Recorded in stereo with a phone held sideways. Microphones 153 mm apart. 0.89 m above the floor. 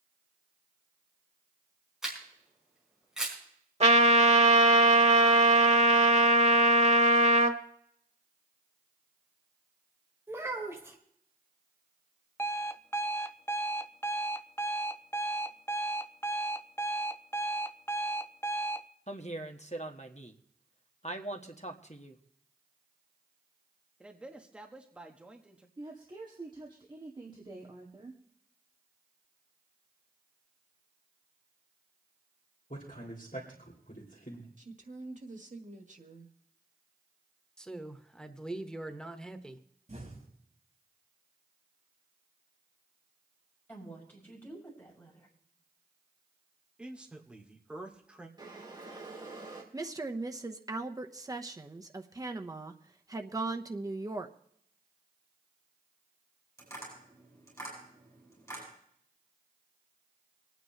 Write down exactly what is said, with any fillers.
Come here and sit on my knee. I want to talk to you. It had been established by joint inter- You have scarcely touched anything today, Arthur. What kind of spectacle would its hidden? She turned to the signature. Sue, I believe you're not happy. And what did you do with that letter? Instantly, the earth trembled. Mister and Missus Albert Sessions of Panama had gone to New York.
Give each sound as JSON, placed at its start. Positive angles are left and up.
{"t": 2.0, "sound": "a camera shutter", "side_deg": -5, "distance_m": 4.5}
{"t": 3.8, "sound": "a trumpet", "side_deg": -45, "distance_m": 1.2}
{"t": 10.3, "sound": "a child speaking", "side_deg": -15, "distance_m": 1.9}
{"t": 12.4, "sound": "an alarm clock", "side_deg": 15, "distance_m": 0.5}
{"t": 19.1, "sound": "a woman speaking", "side_deg": 50, "distance_m": 1.4}
{"t": 24.0, "sound": "a man speaking", "side_deg": -5, "distance_m": 1.3}
{"t": 25.8, "sound": "a woman speaking", "side_deg": -30, "distance_m": 2.0}
{"t": 32.7, "sound": "a man speaking", "side_deg": 55, "distance_m": 3.0}
{"t": 34.6, "sound": "a woman speaking", "side_deg": -55, "distance_m": 1.7}
{"t": 37.6, "sound": "a man speaking", "side_deg": 5, "distance_m": 1.1}
{"t": 39.9, "sound": "an explosion", "side_deg": -50, "distance_m": 5.0}
{"t": 43.7, "sound": "a woman speaking", "side_deg": 15, "distance_m": 6.0}
{"t": 46.8, "sound": "a man speaking", "side_deg": -5, "distance_m": 2.0}
{"t": 48.4, "sound": "boiling", "side_deg": -30, "distance_m": 3.5}
{"t": 49.7, "sound": "a woman speaking", "side_deg": -25, "distance_m": 0.9}
{"t": 56.6, "sound": "tapping", "side_deg": 15, "distance_m": 9.5}